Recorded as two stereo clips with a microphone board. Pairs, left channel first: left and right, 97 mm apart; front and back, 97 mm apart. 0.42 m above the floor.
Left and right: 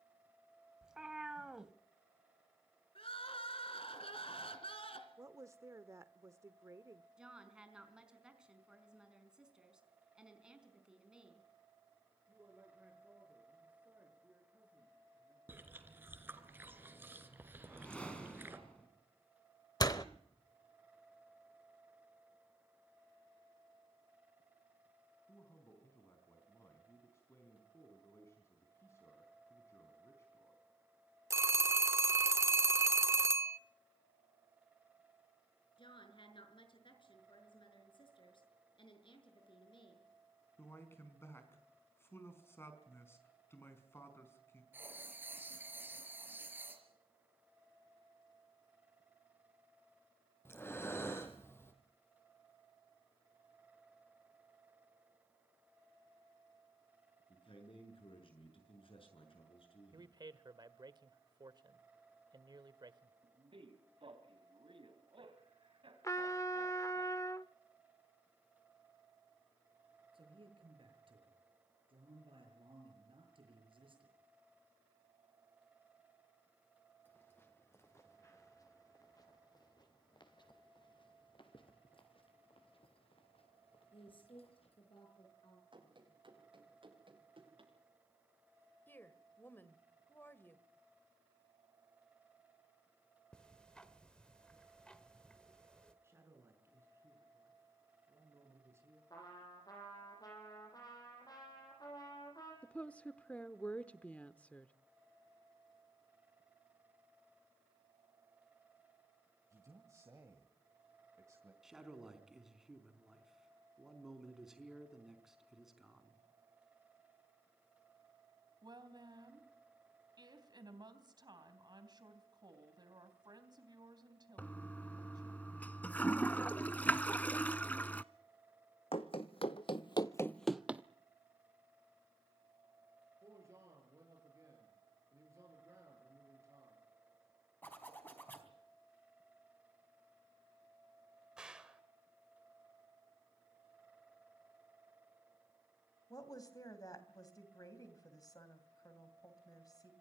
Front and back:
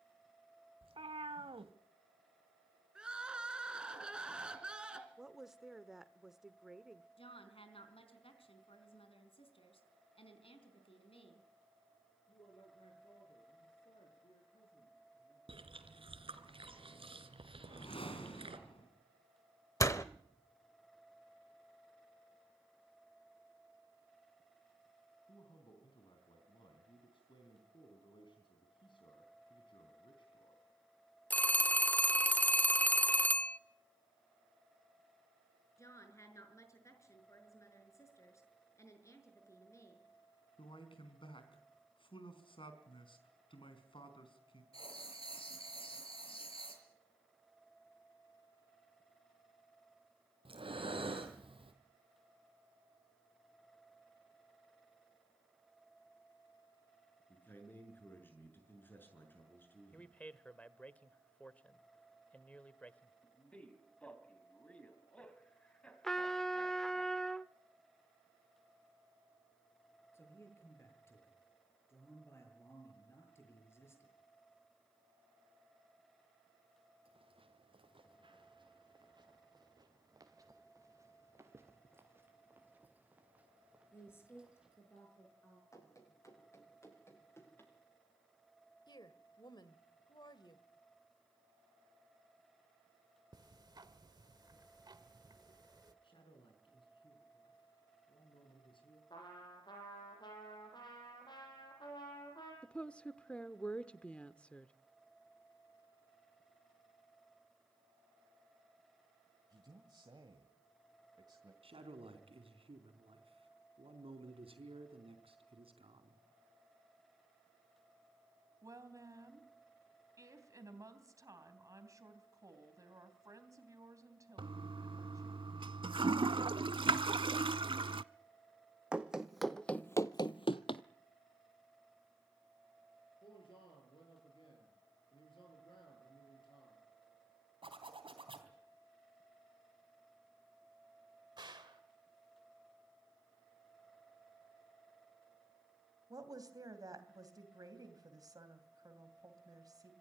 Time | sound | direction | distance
0.8 | a cat meowing | 170° right | 1.1 m
3.0 | crying | 100° left | 3 m
5.2 | a woman speaking | 100° right | 0.9 m
7.2 | a woman speaking | 10° right | 4.5 m
12.3 | a man speaking | 15° right | 8.5 m
15.5 | chewing | 155° right | 2.5 m
17.6 | a whoosh | 15° left | 4 m
19.8 | a door slam | 50° left | 1.1 m
25.3 | a man speaking | 30° left | 3.5 m
31.3 | a phone ringing | 60° right | 0.7 m
35.8 | a woman speaking | 60° left | 6 m
40.6 | a man speaking | 25° left | 4.5 m
44.7 | writing | 20° right | 5.5 m
50.5 | breathing | 155° left | 3 m
57.3 | a man speaking | 70° left | 7 m
59.9 | a man speaking | 70° right | 1.1 m
63.2 | a man speaking | 75° right | 4 m
66.0 | a trumpet | 80° left | 0.6 m
70.1 | a man speaking | 65° right | 6.5 m
77.0 | footsteps | 160° left | 3.5 m
83.9 | a woman speaking | 65° left | 8 m
85.7 | running footsteps | 55° right | 9 m
88.9 | a woman speaking | 25° left | 1.8 m
93.3 | ticking | 165° left | 1.5 m
96.0 | a man speaking | 30° right | 5.5 m
99.1 | a trumpet | 40° left | 7.5 m
102.6 | a woman speaking | 50° left | 0.8 m
109.5 | a man speaking | 140° right | 2.0 m
111.6 | a man speaking | 175° right | 4 m
118.6 | a woman speaking | 130° right | 3.5 m
124.4 | a toilet flushing | 160° left | 0.5 m
128.9 | running footsteps | 100° left | 1.6 m
133.2 | a man speaking | 30° right | 8 m
137.6 | a zipper | 160° left | 4 m
141.4 | a gunshot | 170° right | 2 m
146.1 | a woman speaking | 135° left | 3 m